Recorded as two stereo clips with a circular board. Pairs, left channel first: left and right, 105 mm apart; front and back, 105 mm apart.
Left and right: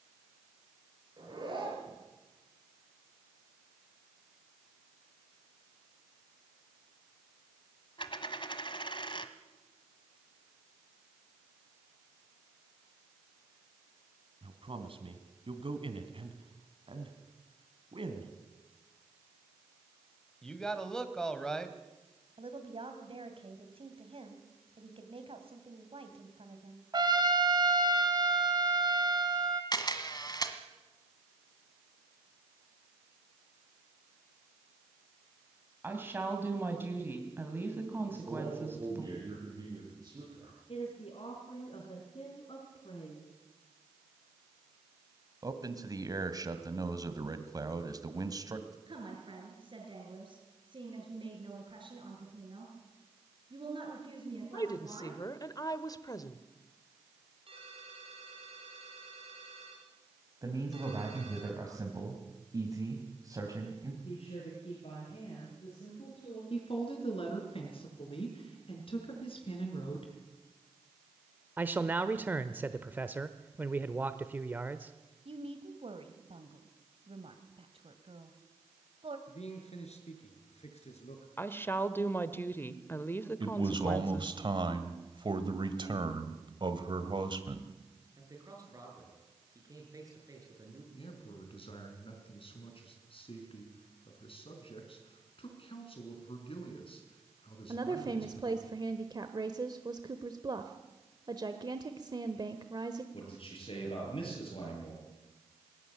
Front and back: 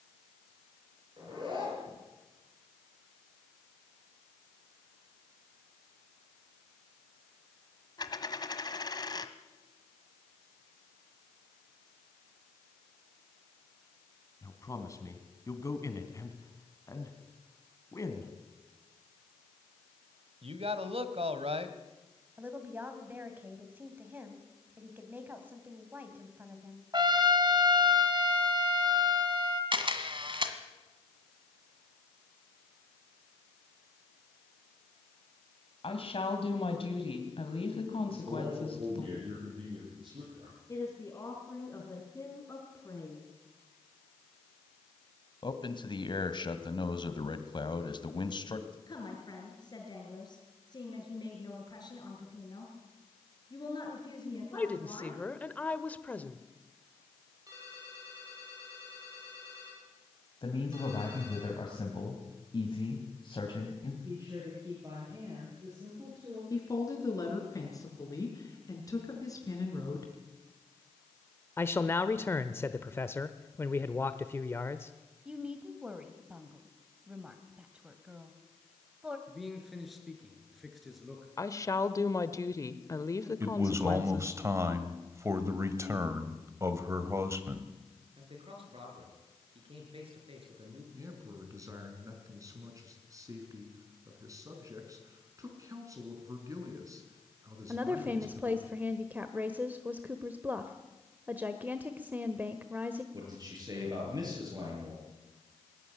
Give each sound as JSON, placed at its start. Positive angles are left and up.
{"t": 1.2, "sound": "a zipper", "azimuth_deg": -135, "distance_m": 8.0}
{"t": 8.0, "sound": "a dropped coin", "azimuth_deg": 50, "distance_m": 1.2}
{"t": 14.4, "sound": "a man speaking", "azimuth_deg": -60, "distance_m": 2.5}
{"t": 20.4, "sound": "a man speaking", "azimuth_deg": 175, "distance_m": 1.8}
{"t": 22.4, "sound": "a woman speaking", "azimuth_deg": -110, "distance_m": 3.0}
{"t": 26.9, "sound": "a trumpet", "azimuth_deg": -135, "distance_m": 2.5}
{"t": 29.7, "sound": "a camera shutter", "azimuth_deg": 140, "distance_m": 1.8}
{"t": 35.8, "sound": "a woman speaking", "azimuth_deg": -20, "distance_m": 3.0}
{"t": 38.1, "sound": "a man speaking", "azimuth_deg": -145, "distance_m": 9.0}
{"t": 40.7, "sound": "a woman speaking", "azimuth_deg": 60, "distance_m": 4.0}
{"t": 45.4, "sound": "a man speaking", "azimuth_deg": -40, "distance_m": 2.0}
{"t": 48.9, "sound": "a woman speaking", "azimuth_deg": -50, "distance_m": 5.5}
{"t": 54.5, "sound": "a woman speaking", "azimuth_deg": 70, "distance_m": 1.2}
{"t": 57.5, "sound": "a ringtone", "azimuth_deg": -120, "distance_m": 7.5}
{"t": 60.4, "sound": "a man speaking", "azimuth_deg": -40, "distance_m": 3.0}
{"t": 64.0, "sound": "a woman speaking", "azimuth_deg": 120, "distance_m": 8.5}
{"t": 66.5, "sound": "a woman speaking", "azimuth_deg": 60, "distance_m": 5.0}
{"t": 71.6, "sound": "a man speaking", "azimuth_deg": -35, "distance_m": 0.9}
{"t": 75.2, "sound": "a woman speaking", "azimuth_deg": -100, "distance_m": 1.7}
{"t": 79.3, "sound": "a man speaking", "azimuth_deg": 90, "distance_m": 4.5}
{"t": 81.4, "sound": "a woman speaking", "azimuth_deg": 35, "distance_m": 1.1}
{"t": 83.4, "sound": "a man speaking", "azimuth_deg": -120, "distance_m": 2.0}
{"t": 88.2, "sound": "a man speaking", "azimuth_deg": -145, "distance_m": 6.5}
{"t": 90.9, "sound": "a man speaking", "azimuth_deg": 120, "distance_m": 5.0}
{"t": 97.7, "sound": "a woman speaking", "azimuth_deg": -110, "distance_m": 1.1}
{"t": 103.1, "sound": "a man speaking", "azimuth_deg": 125, "distance_m": 9.5}